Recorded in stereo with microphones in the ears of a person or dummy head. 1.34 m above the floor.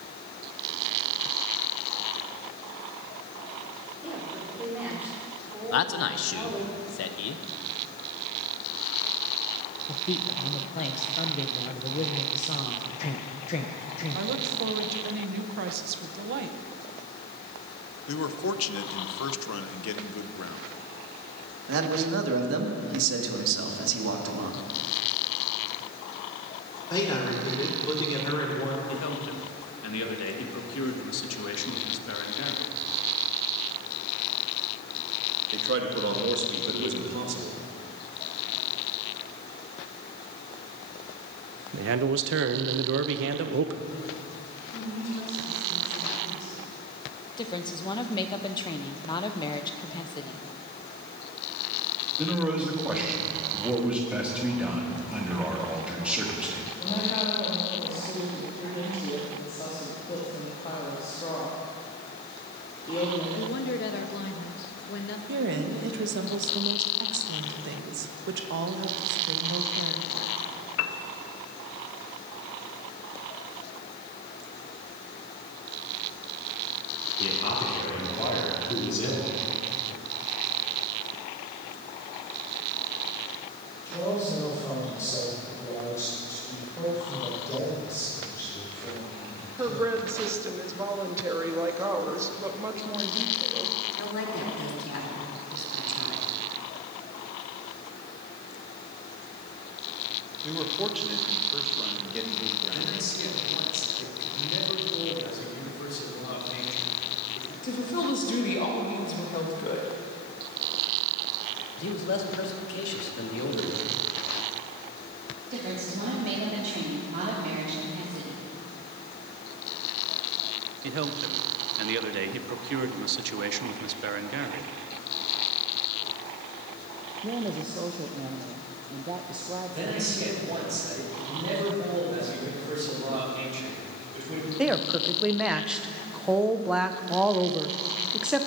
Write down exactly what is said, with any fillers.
That's a nice shoe, said he. The feet on the planks thundered under the rhythm of the song. Trink, trink, trink. I look forward to any new prizes with delight. We were fortunate in the first run in getting good ground. That was another of them, he said to himself as he walked along. Fate, I repeated, looking at her in one. He helped him, and the other day he procured him a situation with his Baron. They tried to put on more speed, but it was impossible. The handle was turned, and the door began to open. Difference is one of makeup and training, not of marriage capacity. Then arose the question of what was best to be done under our altered circumstances. When I got out of the middle school, we turned into it and saw some filth in the pile of straw. We wondered at our blindness. When nothing herein, it resembles the most excellent things, which all have distinct no character. The apothecary inquired who was ill. Charles now found himself obliged to depart from the deadness which he had formed. Her bread system is voluntary like ours, but much more detailed. I like that thing, Captain. We were fortunate in the first run in getting good ground. And I see at once that it never gold as a universal law of nature. To fulfill this duty, all means were held good. He was less perspicacious than the older one. Difference is one of makeup and training, not of marriage and necessity. It helped him, and the other day he procured him a situation with Miss Berengaria. Man is a social animal, and that describes Then I see at once that it never hold as a universal law of nature. They are perfectly matched, coal black all over, except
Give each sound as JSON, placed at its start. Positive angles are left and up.
{"t": 4.0, "sound": "a woman speaking", "side_deg": -10, "distance_m": 3.5}
{"t": 5.7, "sound": "a man speaking", "side_deg": 75, "distance_m": 0.7}
{"t": 9.9, "sound": "a man speaking", "side_deg": 35, "distance_m": 0.8}
{"t": 14.2, "sound": "a woman speaking", "side_deg": -60, "distance_m": 0.8}
{"t": 18.1, "sound": "a man speaking", "side_deg": 80, "distance_m": 0.7}
{"t": 21.7, "sound": "a man speaking", "side_deg": -80, "distance_m": 1.9}
{"t": 26.9, "sound": "a man speaking", "side_deg": 25, "distance_m": 3.5}
{"t": 28.9, "sound": "a man speaking", "side_deg": 85, "distance_m": 1.4}
{"t": 35.5, "sound": "a man speaking", "side_deg": -60, "distance_m": 1.2}
{"t": 41.7, "sound": "a man speaking", "side_deg": -65, "distance_m": 0.6}
{"t": 44.7, "sound": "a woman speaking", "side_deg": 70, "distance_m": 4.0}
{"t": 47.4, "sound": "a woman speaking", "side_deg": 25, "distance_m": 0.7}
{"t": 52.2, "sound": "a man speaking", "side_deg": -5, "distance_m": 2.0}
{"t": 56.8, "sound": "a woman speaking", "side_deg": 30, "distance_m": 2.5}
{"t": 63.4, "sound": "a woman speaking", "side_deg": 55, "distance_m": 0.9}
{"t": 65.3, "sound": "a woman speaking", "side_deg": -60, "distance_m": 1.2}
{"t": 70.8, "sound": "a piano", "side_deg": 70, "distance_m": 0.6}
{"t": 77.2, "sound": "a man speaking", "side_deg": 35, "distance_m": 3.0}
{"t": 83.8, "sound": "a man speaking", "side_deg": 15, "distance_m": 5.0}
{"t": 89.6, "sound": "a woman speaking", "side_deg": -15, "distance_m": 1.2}
{"t": 94.0, "sound": "a woman speaking", "side_deg": 80, "distance_m": 3.5}
{"t": 100.4, "sound": "a man speaking", "side_deg": 0, "distance_m": 1.0}
{"t": 102.7, "sound": "a man speaking", "side_deg": 65, "distance_m": 3.0}
{"t": 107.6, "sound": "a woman speaking", "side_deg": 40, "distance_m": 1.9}
{"t": 111.8, "sound": "a man speaking", "side_deg": 65, "distance_m": 1.9}
{"t": 115.5, "sound": "a woman speaking", "side_deg": -45, "distance_m": 2.0}
{"t": 120.8, "sound": "a man speaking", "side_deg": -60, "distance_m": 0.7}
{"t": 127.2, "sound": "a woman speaking", "side_deg": -20, "distance_m": 0.6}
{"t": 129.7, "sound": "a man speaking", "side_deg": -35, "distance_m": 5.0}
{"t": 134.6, "sound": "a woman speaking", "side_deg": -5, "distance_m": 0.6}